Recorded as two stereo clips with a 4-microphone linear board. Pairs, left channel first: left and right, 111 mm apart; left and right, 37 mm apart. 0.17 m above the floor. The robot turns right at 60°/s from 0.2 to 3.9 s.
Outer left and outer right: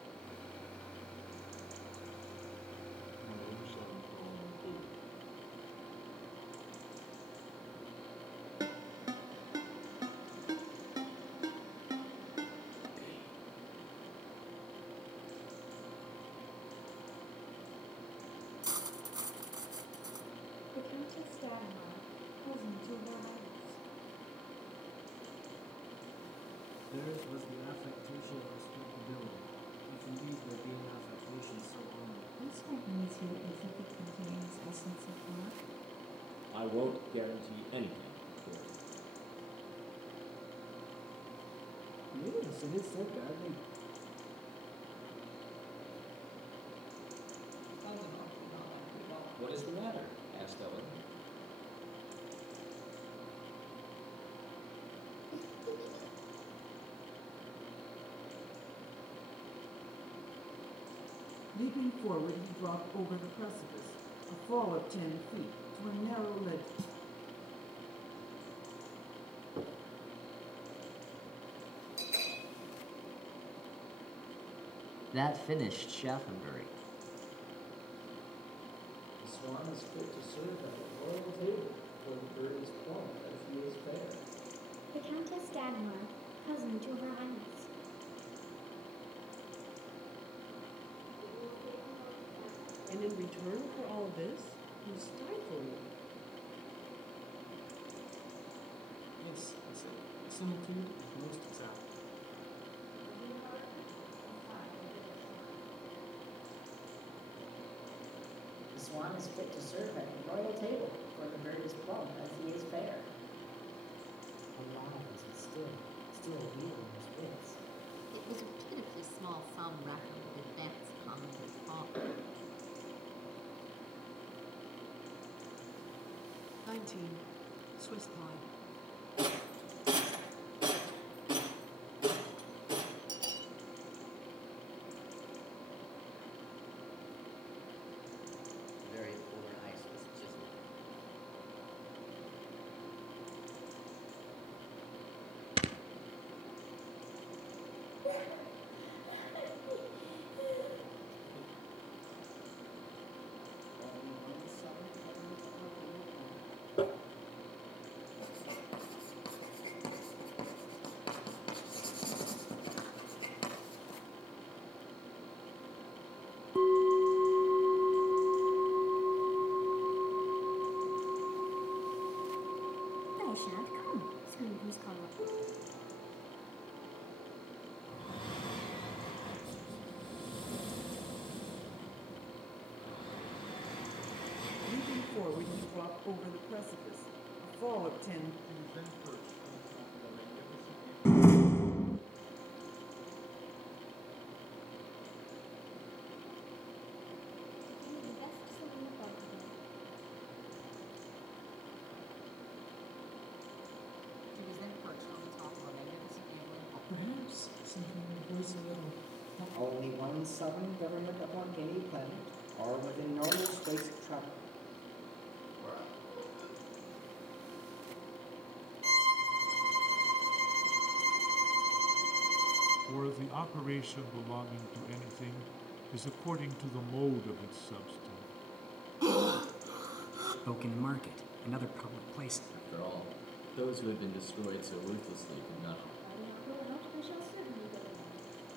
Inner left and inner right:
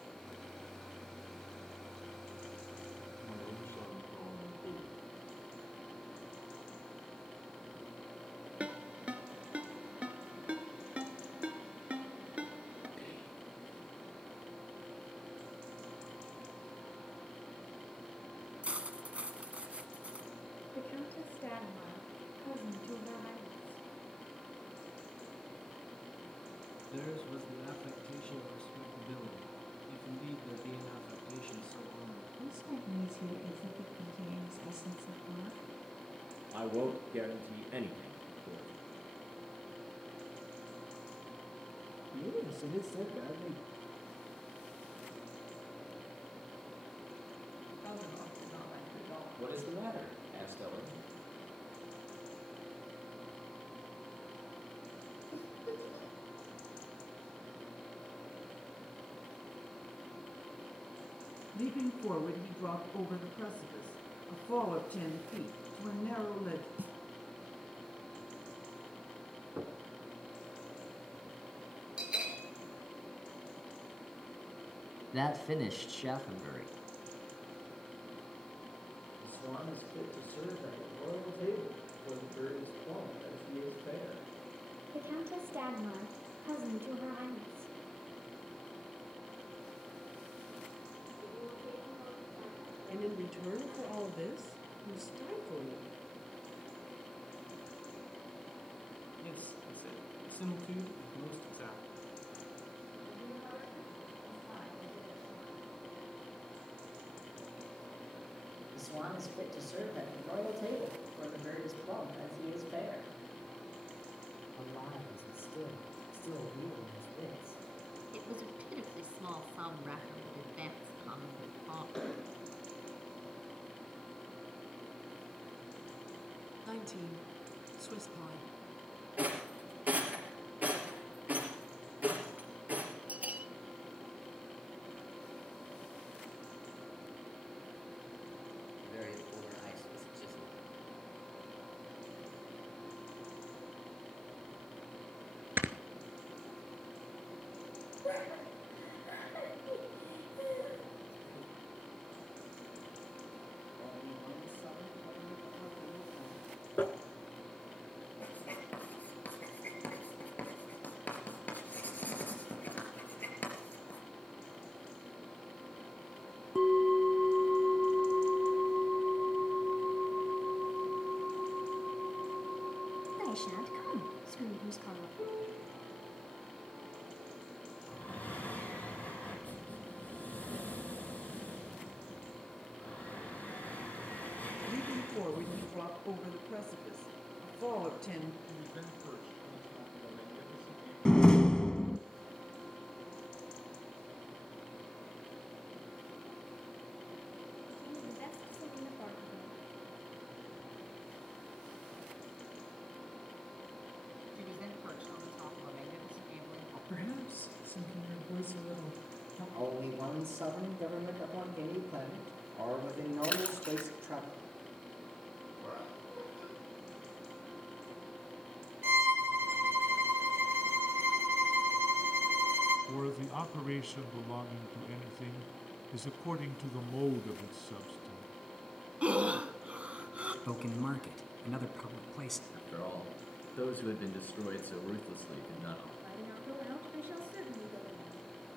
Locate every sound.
3.2 s a man speaking: 75° left, 5.5 m; by 5.0 s 115° left, 5.5 m
8.6 s a ringtone: 35° right (ahead or behind), 1.4 m
13.0 s whispering: 20° left (ahead or behind), 3 m
18.6 s cutlery clinking: 35° right (ahead or behind), 1.0 m
20.8 s a woman speaking: 45° left (ahead or behind), 3.5 m
26.9 s a man speaking: 25° left (ahead or behind), 1.9 m
32.4 s a woman speaking: 20° right (ahead or behind), 2 m
36.5 s a man speaking: 50° right (ahead or behind), 2.5 m
42.1 s a man speaking: 5° right (ahead or behind), 3.5 m
47.8 s a woman speaking: 65° left (ahead or behind), 3.5 m
49.4 s a man speaking: 65° right (ahead or behind), 5 m
55.3 s a giggle: 80° left, 6 m
61.5 s a woman speaking: 40° left (ahead or behind), 1.7 m
66.8 s a snare drum: 50° right (ahead or behind), 1.0 m
69.6 s knocking: 45° right (ahead or behind), 1.5 m
72.0 s a bell: 25° right (ahead or behind), 4 m
75.1 s a man speaking: 5° right (ahead or behind), 1.1 m
79.2 s a man speaking: 45° left (ahead or behind), 7 m
84.9 s a woman speaking: 65° right (ahead or behind), 4 m
91.2 s a woman speaking: 50° right (ahead or behind), 7 m
92.9 s a woman speaking: 5° right (ahead or behind), 3 m
99.2 s a man speaking: 40° left (ahead or behind), 2 m
103.1 s a woman speaking: 5° right (ahead or behind), 7.5 m
108.7 s a man speaking: centre (ahead or behind), 6 m
114.5 s a man speaking: 75° left (ahead or behind), 5 m
118.1 s a woman speaking: 35° right (ahead or behind), 1.3 m
121.9 s an explosion: 10° left (ahead or behind), 1.1 m
126.7 s a woman speaking: 5° left (ahead or behind), 1.6 m
129.2 s a rattle: 45° right (ahead or behind), 4.5 m
133.1 s a bell: 40° right (ahead or behind), 0.8 m
138.8 s a man speaking: 5° left (ahead or behind), 4 m
145.6 s snoring: 60° right (ahead or behind), 0.8 m
148.0 s laughter: 75° left (ahead or behind), 6.5 m
153.8 s a man speaking: 55° left (ahead or behind), 4 m
156.8 s crumpling: 55° left (ahead or behind), 1.2 m
158.2 s writing: 45° left (ahead or behind), 3 m
166.6 s a bell: 15° right (ahead or behind), 0.8 m
173.2 s a woman speaking: 20° left (ahead or behind), 1.0 m
175.2 s a piano: 20° left (ahead or behind), 9 m
177.9 s breathing: 45° left (ahead or behind), 4.5 m
184.7 s a woman speaking: 20° left (ahead or behind), 3 m
188.4 s a man speaking: 20° right (ahead or behind), 2.5 m
191.1 s a door slam: 25° left (ahead or behind), 0.7 m
197.7 s a woman speaking: 50° left (ahead or behind), 3 m
204.3 s a man speaking: 30° right (ahead or behind), 1.9 m
206.9 s a woman speaking: 60° left (ahead or behind), 2.5 m
209.5 s a man speaking: 70° right (ahead or behind), 4.5 m
213.2 s a splash: 35° left (ahead or behind), 1.7 m
215.6 s laughter: 5° right (ahead or behind), 8 m
218.8 s a violin: 65° right (ahead or behind), 2.5 m
222.9 s a man speaking: centre (ahead or behind), 1.0 m
229.0 s breathing: 35° right (ahead or behind), 0.9 m
230.4 s a man speaking: 5° left (ahead or behind), 1.4 m
232.5 s a man speaking: 50° left (ahead or behind), 2 m
236.0 s a woman speaking: 60° right (ahead or behind), 3.5 m